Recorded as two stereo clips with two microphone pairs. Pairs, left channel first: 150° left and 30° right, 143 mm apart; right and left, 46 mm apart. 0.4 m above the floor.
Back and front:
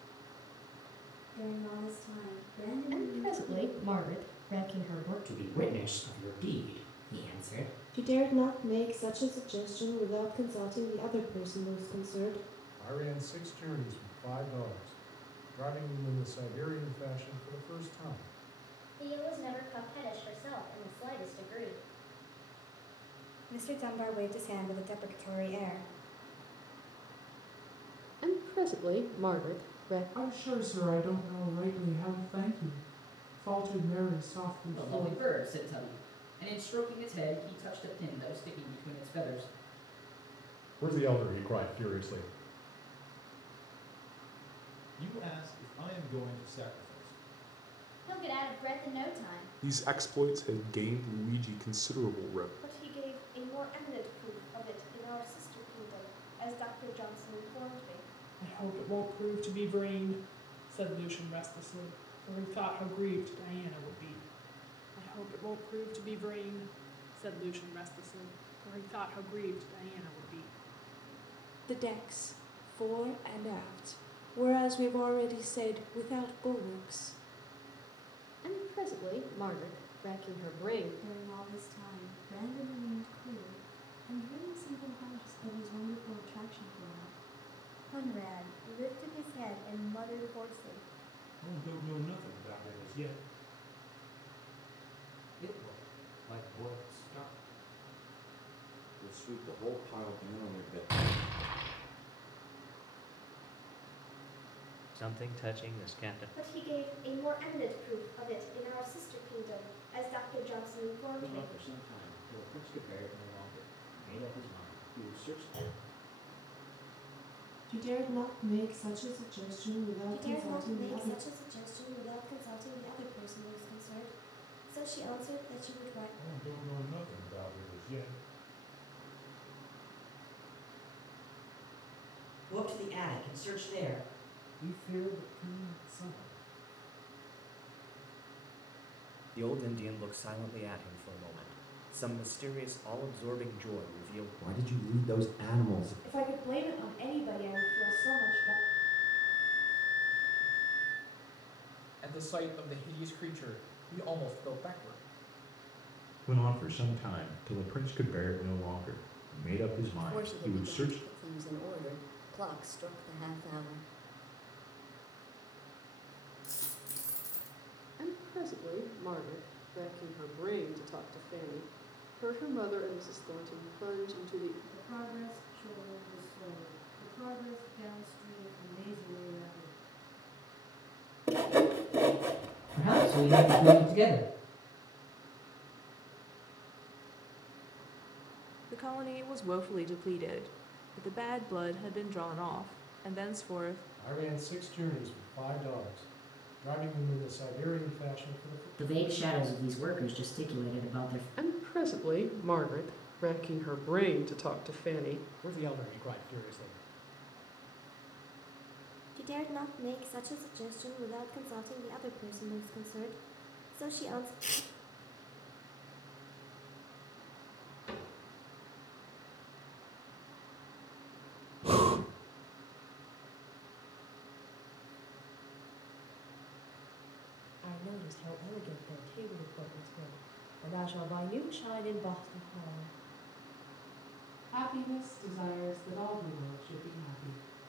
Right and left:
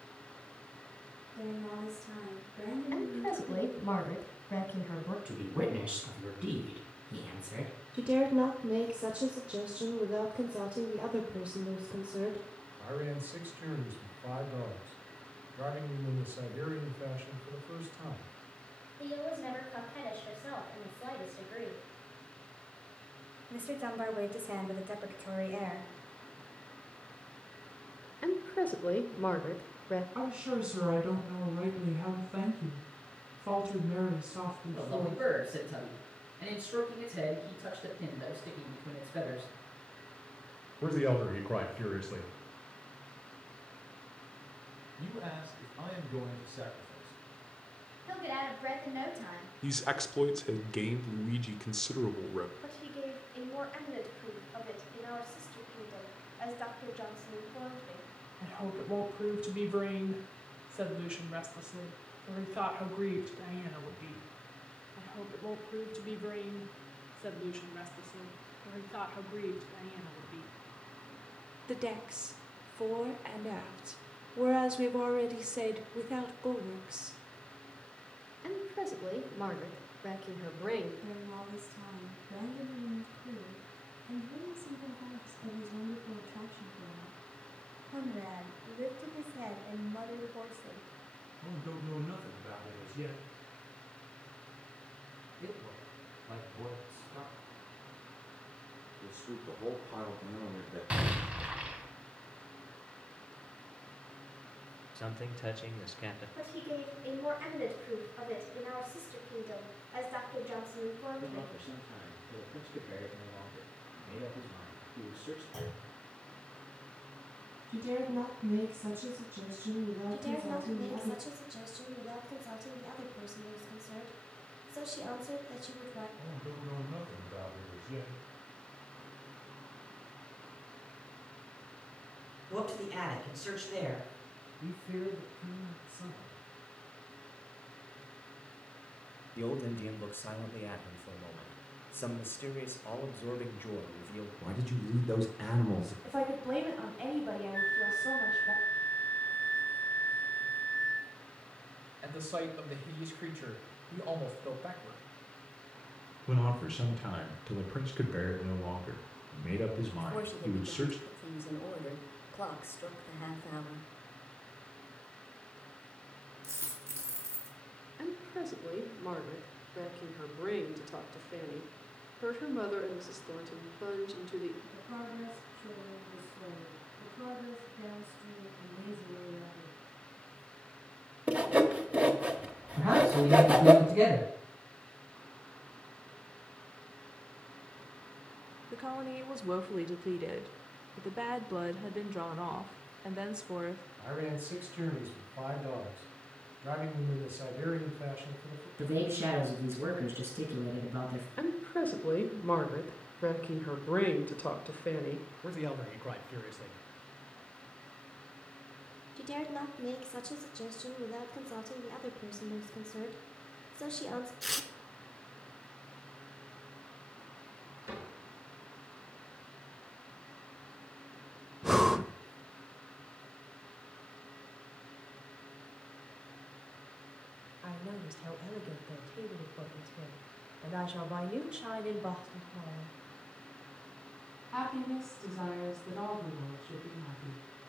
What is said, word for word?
During all this time, Brandon... And presently, Margaret, thanking her book to be witness of your deed, he answered. She dared not make such a suggestion without consulting the other person who was concerned. I ran six journeys with five dogs, driving them in the Siberian fashion for the first time. Theo was never coquettish herself in the slightest degree. Mister Dunbar waved his hand with a deprecatory air. And presently, Margaret read, I'm sure, sir, I don't know rightly how to thank you, faltered Mary softly. A lovely bird, said Tubby, and in stroking its head, he touched a pin that was sticking between its feathers. Where's the elder? He cried furiously. You ask if I am going to sacrifice. He'll get out of breath in no time. These exploits had gained Luigi considerable rep. But he gave a more eminent proof of it in our sister kingdom, as Doctor Johnson informed me. I hope it won't prove to be vain, said Lucian restlessly, for he thought how grieved Diana would be. I hope it won't prove to be vain, said Lucian restlessly, for he thought how grieved Diana would be. The decks, fore and aft, were, as we've already said, without bulwarks. And presently, Margaret, racking her brain. During all this time, Brandon remained cool, and Willis even asked of his wonderful attraction for her. Conrad lifted his head and muttered hoarsely. I don't know nothing about it as yet. It was like boiled stock. We'll scoop the whole pile down on their bed. Something touching this captain. But he gave a more eminent proof of it in our sister kingdom, as Doctor Johnson informed me. For some time, till the prince could bear it no longer. He made up his mind. He would search for it. He dared not make such a suggestion without consulting the other. such a suggestion without consulting the other person who was concerned. So she answered that she would write. I don't know nothing about it as yet. Go up to the attic and search there. We feared the coming outside. The old Indian looked silently at him for a moment. Some mysterious, all-absorbing joy revealed. Why did you lead those animals? If I could blame it on anybody, I would feel so much better. At the sight of the hideous creature, we almost fell backward. Went on for some time, till the prince could bear it no longer. He made up his mind. He would search the things in order. Clock struck the half hour. And presently, Margaret, racking her brain to talk to Fanny, heard her mother and Missus Thornton plunge into the... The progress shore was slow. The progress downstream amazingly rapid. Perhaps we'll have to do it together. The colony was woefully depleted, but the bad blood had been drawn off, and thenceforth... I ran six journeys with five dogs, driving them in the Siberian fashion for the... The vague shadows of these workers gesticulated about their... And presently, Margaret, racking her brain to talk to Fanny... Where's the elder? He cried furiously. She dared not make such a suggestion without consulting the other person who was concerned, so she answered... I noticed how elegant their table appointments were, and I shall buy new china in Boston Hall. Happiness desires that all people should be happy.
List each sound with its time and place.
1.4 s a woman speaking: straight behind, 6 m
2.9 s a woman speaking: 60° right, 1.9 m
5.2 s a woman speaking: 150° left, 4.5 m
7.9 s a woman speaking: 140° left, 1.2 m
12.8 s a man speaking: 90° left, 2 m
19.0 s a woman speaking: 155° right, 2 m
23.5 s a woman speaking: 130° left, 1.7 m
28.2 s a woman speaking: 60° right, 0.9 m
30.1 s a woman speaking: 35° left, 1.8 m
34.7 s a man speaking: 140° left, 6 m
40.8 s a man speaking: 160° right, 1.3 m
45.0 s a man speaking: 135° left, 3 m
48.1 s a woman speaking: 105° left, 3.5 m
49.6 s a man speaking: 20° right, 0.8 m
52.6 s a woman speaking: 165° right, 2 m
58.4 s a woman speaking: 150° left, 2 m
65.0 s a woman speaking: 125° right, 1.3 m
71.7 s a woman speaking: 135° left, 1.2 m
78.4 s a woman speaking: 165° left, 1.5 m
81.0 s a woman speaking: 65° left, 3 m
87.9 s a woman speaking: 75° left, 2 m
91.4 s a man speaking: 130° left, 5.5 m
95.4 s a man speaking: 115° left, 3.5 m
99.0 s a man speaking: 135° left, 7.5 m
100.9 s an explosion: 40° left, 2.0 m
105.0 s a man speaking: 140° right, 1.0 m
106.4 s a woman speaking: 120° left, 5 m
111.2 s a man speaking: 155° left, 6.5 m
115.5 s a clunk: 170° left, 5.5 m
117.7 s a woman speaking: 60° left, 3 m
120.1 s a woman speaking: 165° left, 3 m
126.2 s a man speaking: 130° left, 2 m
132.5 s a man speaking: 175° left, 5 m
134.6 s a man speaking: 130° left, 7 m
139.4 s a man speaking: 100° right, 1.2 m
144.4 s a man speaking: 175° left, 1.5 m
146.0 s a woman speaking: 155° left, 2.5 m
147.5 s a flute: 125° right, 0.9 m
152.0 s a man speaking: 90° left, 1.5 m
156.3 s a man speaking: 165° right, 1.4 m
160.0 s a woman speaking: 85° right, 1.4 m
166.4 s a dropped coin: 85° left, 2.5 m
168.0 s a woman speaking: 5° right, 1.3 m
174.6 s a woman speaking: 60° left, 3 m
181.3 s sawing: 40° left, 1.1 m
182.7 s a man speaking: 135° left, 3 m
188.7 s a woman speaking: 60° left, 0.8 m
194.0 s a man speaking: 120° left, 3 m
198.8 s a man speaking: 70° left, 5.5 m
201.4 s a woman speaking: 125° right, 1.2 m
205.4 s a man speaking: straight behind, 1.5 m
209.2 s a woman speaking: 80° right, 1.1 m
214.4 s tearing paper: straight behind, 0.8 m
217.9 s a cupboard door: 85° left, 5.5 m
221.6 s breathing: 10° left, 0.5 m
227.6 s a woman speaking: 150° left, 1.8 m
234.5 s a woman speaking: 175° right, 3 m